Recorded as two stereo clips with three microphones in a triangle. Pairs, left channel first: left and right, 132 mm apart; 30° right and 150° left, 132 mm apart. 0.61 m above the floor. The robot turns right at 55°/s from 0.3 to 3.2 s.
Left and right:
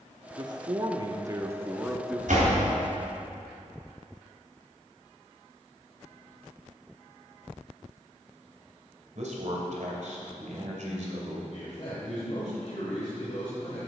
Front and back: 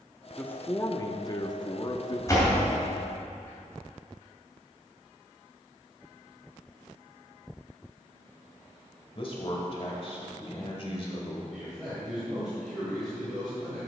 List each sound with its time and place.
0.4 s a man speaking: 100° right, 0.6 m; by 2.2 s straight ahead, 0.6 m
2.3 s a door slam: 100° right, 3 m; by 2.6 s 80° right, 3 m
9.2 s a man speaking: 75° right, 2 m
11.5 s a man speaking: 60° left, 2.5 m